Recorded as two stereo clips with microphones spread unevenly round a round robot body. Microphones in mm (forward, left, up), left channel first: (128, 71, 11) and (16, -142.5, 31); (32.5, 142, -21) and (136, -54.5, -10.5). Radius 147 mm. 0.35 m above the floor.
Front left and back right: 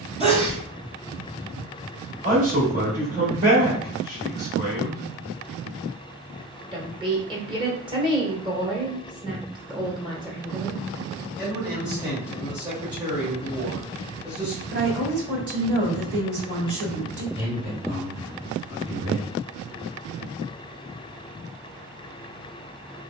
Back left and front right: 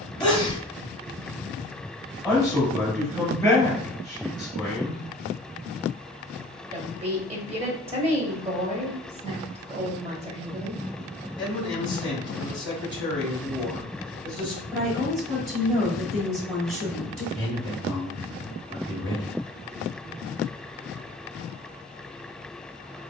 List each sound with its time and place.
0.2 s a sneeze: 160° right, 1.0 m
2.2 s a man speaking: 150° right, 1.3 m
6.7 s a woman speaking: 65° right, 1.0 m
11.4 s a man speaking: 170° left, 1.7 m
14.7 s a woman speaking: 145° right, 1.4 m
17.4 s a man speaking: 175° left, 1.9 m